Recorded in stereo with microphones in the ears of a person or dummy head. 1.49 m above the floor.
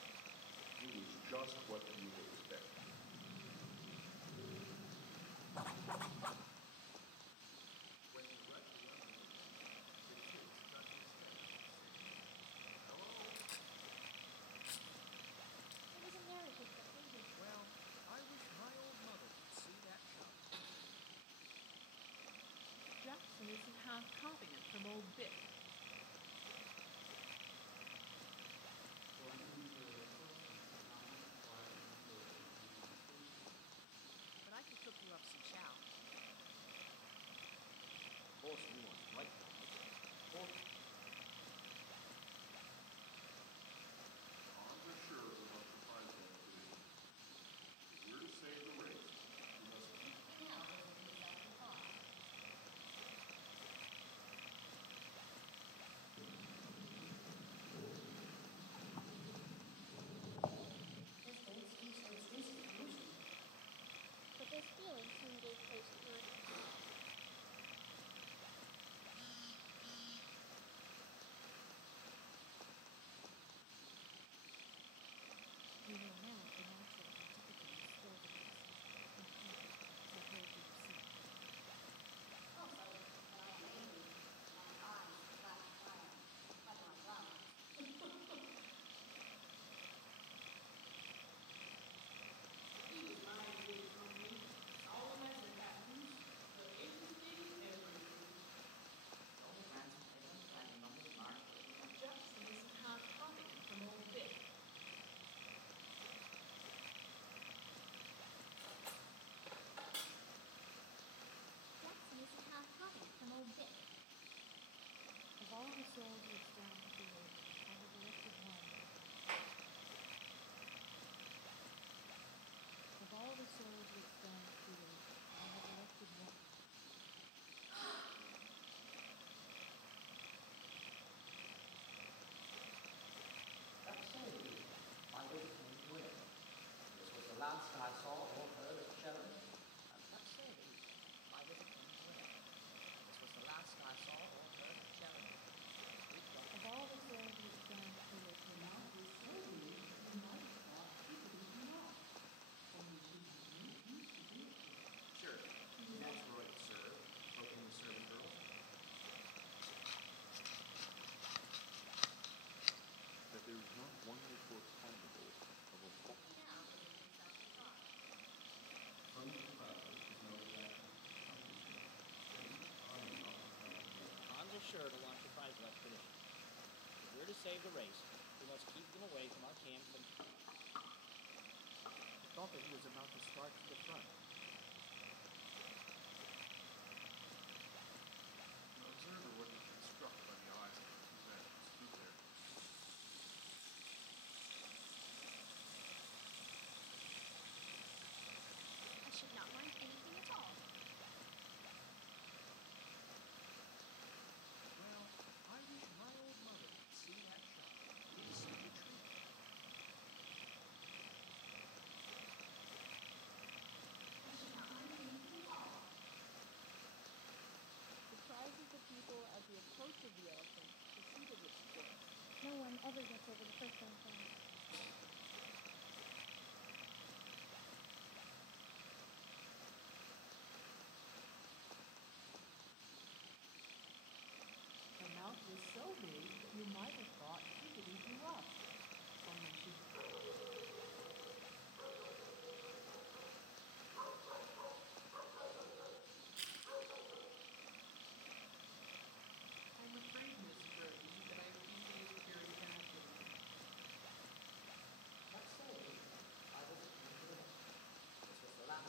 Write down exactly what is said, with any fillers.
It was just what you would expect. When you write the letter, the kids got his head and say, hello? It was a narrative for ages. Well, I wish my old mother could see that shot. Jackson isn't half copying it from old Bick. But I could cook you up some chow. Of course you want to like that. I'm for sure we want to find that food. If we're to save the race, we must keep... Now, this is exactly why. But this feeling soon gave place to murder. We know now the natural antiquity of organisms and people to hold the receipt. Also, when I am angry, my eyes flash fire, but my love. He was lying to his own me. All of us are tattoos, but everything, everything. All kinds of things, like numbers, marks. Jackson isn't half copying from old Bick. Jackson isn't half copying from old Bick. Of all the soldiers down the field, I have elected one. Of all the souls that stand here, I have elected one. That's so. My way came to win. This was the last I saw or heard of Sheridan. That's so. My way came to win. This was the last I saw or heard of Sheridan. Of all the souls that stand here, the mouth is so weak, you might thought people did not. Sure. That's right, sir. Opening the servant girl. That there is not one report findable of a fault. From the crowd is no exact Hans is sure to launch reprisal expeditions. If we're to save the race, we must keep them away from our camps and... I thought that he was about to start to the front. The observer would have been struck by the eyes of the two men who stood there. I should not mind anything at all. Well, I wish my old mother could see that shot. Please see the tree. Surprises the people as we approach the elephant preceded its course. No one ever gets over the first one. Her mouth was so big, you might have thought she could eat you up. Only she... I'm afraid, Miss Brody, that I think they very badly. That's so. I was a good. This was the last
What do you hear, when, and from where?
0.8 s a man speaking: 15° right (ahead or behind), 3.5 m
2.8 s breathing: 65° left (ahead or behind), 5.5 m
5.5 s a zipper: 10° left (ahead or behind), 1.0 m
8.1 s a man speaking: 85° left, 4 m
13.3 s tearing paper: 70° left (ahead or behind), 2.5 m
15.9 s a woman speaking: 25° right (ahead or behind), 1.1 m
17.4 s a man speaking: 60° left (ahead or behind), 0.7 m
20.4 s a door slam: 25° right (ahead or behind), 2.5 m
23.0 s a woman speaking: 10° left (ahead or behind), 0.8 m
29.2 s a man speaking: centre (ahead or behind), 4.5 m
34.5 s a man speaking: 55° left (ahead or behind), 0.7 m
38.4 s a man speaking: 20° left (ahead or behind), 1.6 m
44.4 s a man speaking: 70° right (ahead or behind), 3 m
50.3 s a woman speaking: 30° right (ahead or behind), 6 m
56.2 s breathing: 25° left (ahead or behind), 0.9 m
61.1 s a woman speaking: 5° left (ahead or behind), 7.5 m
64.4 s a woman speaking: 25° right (ahead or behind), 0.7 m
66.5 s a gunshot: 65° right (ahead or behind), 8.5 m
69.2 s a phone buzzing: centre (ahead or behind), 3 m
75.8 s a woman speaking: 30° right (ahead or behind), 1.1 m
82.5 s a woman speaking: 20° right (ahead or behind), 10 m
87.5 s a giggle: 30° right (ahead or behind), 5.5 m
92.8 s a woman speaking: 70° right (ahead or behind), 8.5 m
99.3 s a man speaking: 75° right (ahead or behind), 6.5 m
102.0 s a woman speaking: 35° right (ahead or behind), 5 m
108.6 s cutlery clinking: 10° right (ahead or behind), 3 m
111.8 s a woman speaking: 75° right (ahead or behind), 1.2 m
115.4 s a woman speaking: 10° right (ahead or behind), 1.9 m
119.3 s a clap: 40° right (ahead or behind), 0.9 m
123.0 s a woman speaking: 45° left (ahead or behind), 0.8 m
125.3 s breathing: 50° right (ahead or behind), 6 m
127.7 s a gasp: 60° right (ahead or behind), 4 m
133.8 s a man speaking: 10° right (ahead or behind), 9.5 m
140.1 s a man speaking: 65° right (ahead or behind), 1.4 m
146.5 s a woman speaking: 25° right (ahead or behind), 1.2 m
148.5 s a woman speaking: 80° right, 3 m
155.1 s a man speaking: 80° left, 4 m
159.6 s scissors: 40° left (ahead or behind), 0.5 m
163.3 s a man speaking: 15° left (ahead or behind), 1.4 m
166.2 s a woman speaking: 60° right (ahead or behind), 8.5 m
169.0 s a man speaking: 30° left (ahead or behind), 7 m
174.2 s a man speaking: 35° left (ahead or behind), 1.1 m
180.2 s knocking: 70° left (ahead or behind), 2 m
182.2 s a man speaking: 20° right (ahead or behind), 1.1 m
188.8 s a man speaking: 70° right (ahead or behind), 2.0 m
192.3 s a running tap: 15° right (ahead or behind), 2.5 m
199.1 s a woman speaking: 65° right (ahead or behind), 0.9 m
204.8 s a man speaking: 65° left (ahead or behind), 1.4 m
208.0 s a whoosh: 65° right (ahead or behind), 0.7 m
214.2 s a woman speaking: 45° right (ahead or behind), 8 m
218.1 s a woman speaking: 30° right (ahead or behind), 0.6 m
222.4 s a woman speaking: 20° left (ahead or behind), 0.5 m
224.7 s a snare drum: 30° right (ahead or behind), 9.5 m
235.0 s a woman speaking: 10° right (ahead or behind), 1.9 m
239.9 s a dog barking: 15° right (ahead or behind), 3.5 m
246.4 s crushing: 45° right (ahead or behind), 4 m
249.8 s a woman speaking: 75° right (ahead or behind), 3 m
255.3 s a man speaking: 35° left (ahead or behind), 5 m